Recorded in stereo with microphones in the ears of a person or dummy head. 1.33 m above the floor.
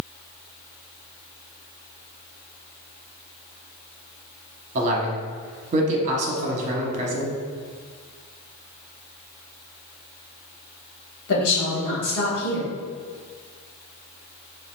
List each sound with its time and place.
4.8 s a man speaking: 45° right (ahead or behind), 0.9 m
11.3 s a woman speaking: 65° left (ahead or behind), 1.4 m